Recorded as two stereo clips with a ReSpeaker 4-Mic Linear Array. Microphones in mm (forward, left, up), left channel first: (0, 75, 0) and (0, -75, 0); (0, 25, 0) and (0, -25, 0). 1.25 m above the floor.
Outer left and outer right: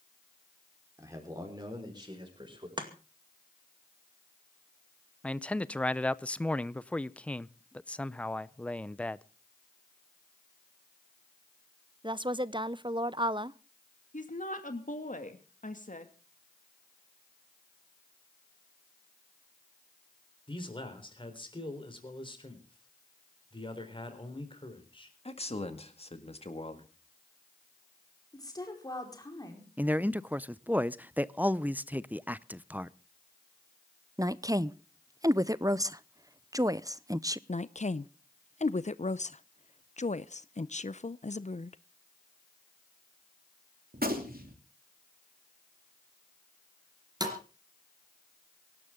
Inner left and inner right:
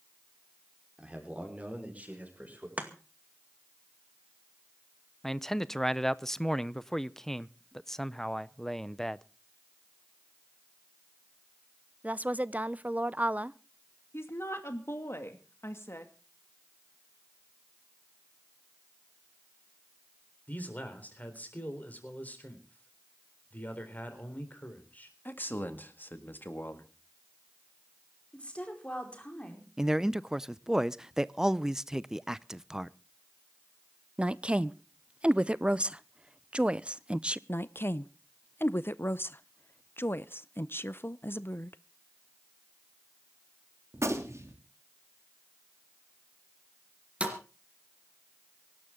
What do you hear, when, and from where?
1.0 s a man speaking: 20° right (ahead or behind), 4.5 m; by 2.7 s 30° right (ahead or behind), 6 m
2.8 s chopping: 30° right (ahead or behind), 2 m
5.2 s a man speaking: 10° left (ahead or behind), 0.6 m
12.0 s a woman speaking: 35° right (ahead or behind), 0.6 m
14.1 s a woman speaking: 60° left (ahead or behind), 2.5 m
20.5 s a man speaking: 35° left (ahead or behind), 4 m
25.2 s a man speaking: 45° left (ahead or behind), 2 m
28.3 s a woman speaking: 25° left (ahead or behind), 4.5 m
29.8 s a man speaking: 10° right (ahead or behind), 0.5 m
34.2 s a woman speaking: 25° right (ahead or behind), 0.6 m
37.5 s a woman speaking: 50° left (ahead or behind), 0.6 m
43.9 s a gunshot: 85° right, 2.5 m
47.2 s a thud: 25° right (ahead or behind), 3 m